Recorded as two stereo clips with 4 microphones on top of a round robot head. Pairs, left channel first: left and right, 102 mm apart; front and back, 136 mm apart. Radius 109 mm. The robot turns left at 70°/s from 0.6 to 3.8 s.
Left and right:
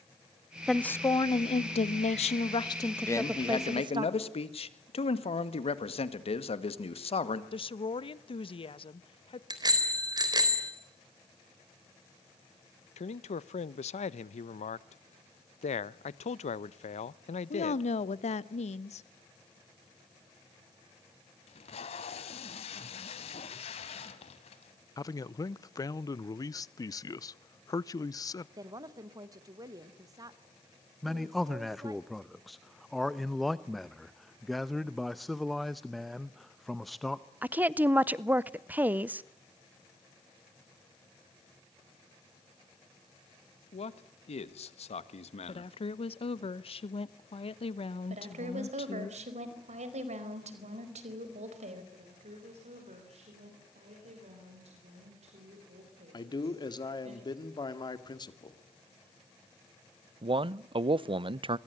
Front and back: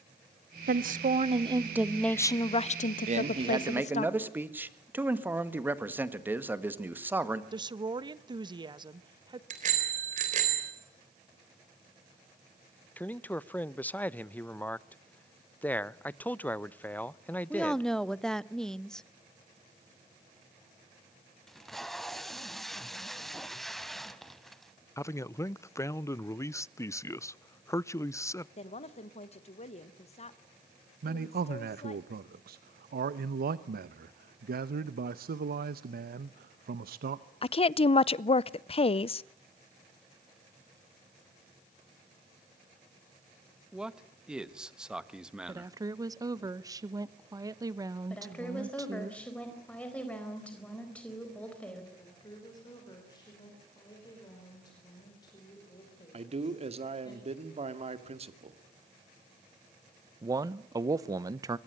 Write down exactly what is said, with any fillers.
Then scorn and indignation rushed into Then the he had to make another speech to inform the representatives of his new sovereign. The sorority enthusiasm had... Turning to a friend beside him, he remarked, "There, I told you I would fail, and I did." We all know what that means. Having at length found and released Theseus, Hercules set... Then one of them pointed to William, who sat... Many other natural products are in like manner gathered by civilized man from a stock... I can't do much at work that pays. What is Saki's manner? But after it was over, she went quietly round but to after one it was or over, two. She went quietly round to one or two old favorites. I do as I am bidden by my principal. One, a wolf woman, turned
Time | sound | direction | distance
0.7 | a woman speaking | straight behind | 1.2 m
3.1 | a man speaking | 155° left | 1.9 m
7.5 | a woman speaking | 120° left | 1.2 m
9.5 | a bicycle bell | 140° right | 3.5 m
13.0 | a man speaking | 80° left | 0.6 m
17.5 | a woman speaking | 85° left | 0.9 m
21.5 | tape being pulled | 90° left | 1.4 m
25.0 | a man speaking | 60° left | 0.7 m
28.6 | a woman speaking | 35° right | 1.5 m
31.0 | a man speaking | straight behind | 0.8 m
37.4 | a woman speaking | 20° right | 0.6 m
43.7 | a man speaking | 95° left | 1.4 m
45.5 | a woman speaking | 115° left | 1.0 m
48.1 | a woman speaking | 85° right | 4.5 m
51.9 | a woman speaking | 65° right | 5.5 m
56.1 | a man speaking | 135° left | 2 m
60.2 | a man speaking | 115° right | 0.8 m